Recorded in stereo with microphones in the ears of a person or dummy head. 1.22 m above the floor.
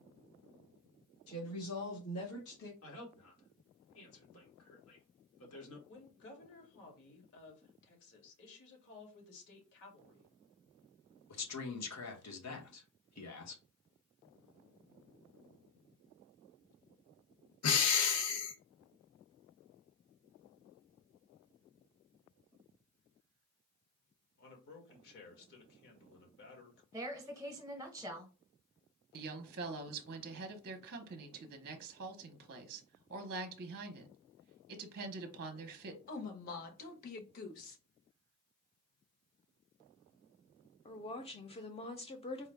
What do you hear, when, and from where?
1.3 s a woman speaking: 90° left, 2.5 m; by 2.7 s 60° left (ahead or behind), 1.2 m
2.8 s a woman speaking: 80° left, 2 m
5.9 s a woman speaking: 65° left (ahead or behind), 2 m
11.3 s a man speaking: 80° left, 1.3 m
17.6 s breathing: 75° left (ahead or behind), 0.7 m
24.4 s a man speaking: 60° left (ahead or behind), 1.6 m
26.9 s a woman speaking: 20° right (ahead or behind), 0.9 m
29.1 s a woman speaking: 50° right (ahead or behind), 0.7 m
36.1 s a woman speaking: 50° left (ahead or behind), 1.3 m
40.9 s a woman speaking: 25° left (ahead or behind), 0.6 m